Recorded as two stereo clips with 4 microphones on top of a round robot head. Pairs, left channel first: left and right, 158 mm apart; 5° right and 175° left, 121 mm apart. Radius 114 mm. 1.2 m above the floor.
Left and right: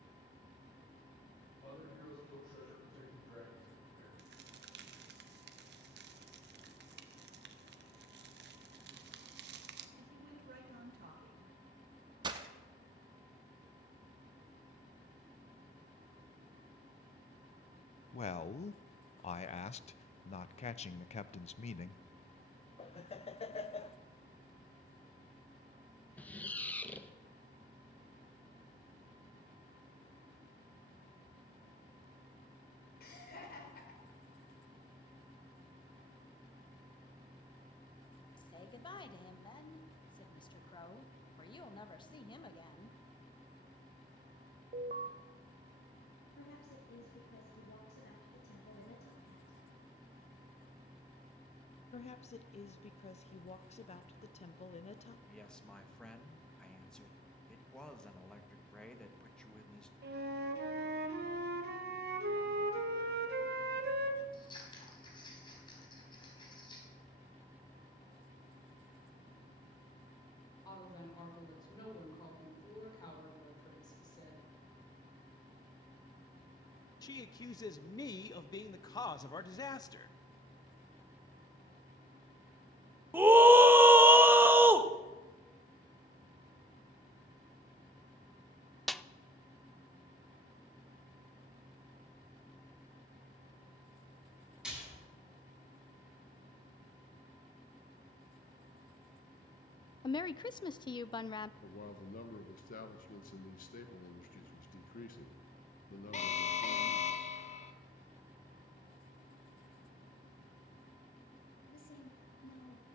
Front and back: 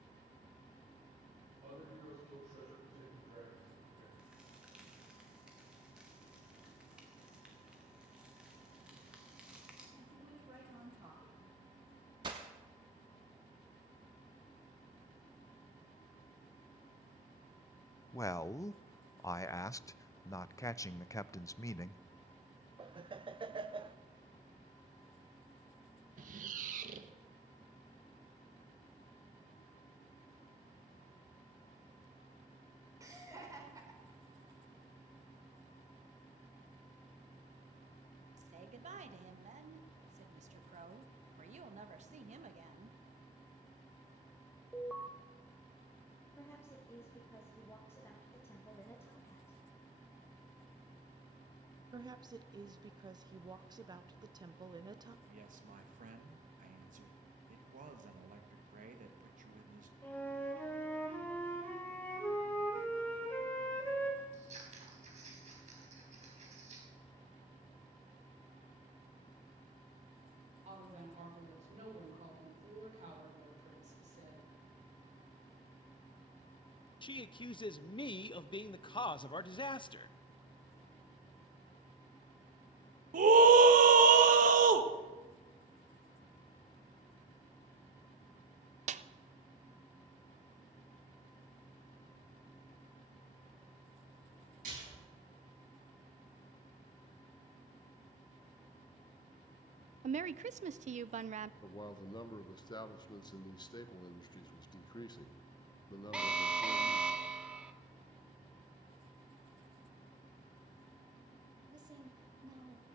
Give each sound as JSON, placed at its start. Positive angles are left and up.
{"t": 1.6, "sound": "a man speaking", "azimuth_deg": 150, "distance_m": 8.0}
{"t": 4.2, "sound": "a crack", "azimuth_deg": -100, "distance_m": 0.9}
{"t": 10.0, "sound": "a woman speaking", "azimuth_deg": -125, "distance_m": 2.0}
{"t": 12.2, "sound": "breaking glass", "azimuth_deg": -135, "distance_m": 0.7}
{"t": 18.1, "sound": "a man speaking", "azimuth_deg": 55, "distance_m": 0.6}
{"t": 22.8, "sound": "laughter", "azimuth_deg": 135, "distance_m": 0.8}
{"t": 26.2, "sound": "a squeak", "azimuth_deg": 170, "distance_m": 0.8}
{"t": 33.0, "sound": "laughter", "azimuth_deg": 115, "distance_m": 4.0}
{"t": 38.4, "sound": "a woman speaking", "azimuth_deg": 150, "distance_m": 1.3}
{"t": 44.7, "sound": "an alarm", "azimuth_deg": -95, "distance_m": 0.9}
{"t": 46.4, "sound": "a woman speaking", "azimuth_deg": 65, "distance_m": 2.0}
{"t": 51.9, "sound": "a woman speaking", "azimuth_deg": 125, "distance_m": 0.8}
{"t": 55.3, "sound": "a man speaking", "azimuth_deg": 175, "distance_m": 1.7}
{"t": 60.0, "sound": "a flute", "azimuth_deg": -85, "distance_m": 1.5}
{"t": 64.3, "sound": "scissors", "azimuth_deg": 150, "distance_m": 4.0}
{"t": 70.7, "sound": "a woman speaking", "azimuth_deg": 155, "distance_m": 5.5}
{"t": 77.0, "sound": "a man speaking", "azimuth_deg": 30, "distance_m": 0.7}
{"t": 83.1, "sound": "a scream", "azimuth_deg": -165, "distance_m": 1.3}
{"t": 88.9, "sound": "a snare drum", "azimuth_deg": 180, "distance_m": 0.6}
{"t": 94.6, "sound": "a splash", "azimuth_deg": -175, "distance_m": 9.0}
{"t": 100.0, "sound": "a woman speaking", "azimuth_deg": 155, "distance_m": 0.5}
{"t": 101.6, "sound": "a man speaking", "azimuth_deg": 50, "distance_m": 1.2}
{"t": 106.1, "sound": "an alarm", "azimuth_deg": 95, "distance_m": 1.3}
{"t": 111.7, "sound": "a woman speaking", "azimuth_deg": 120, "distance_m": 2.5}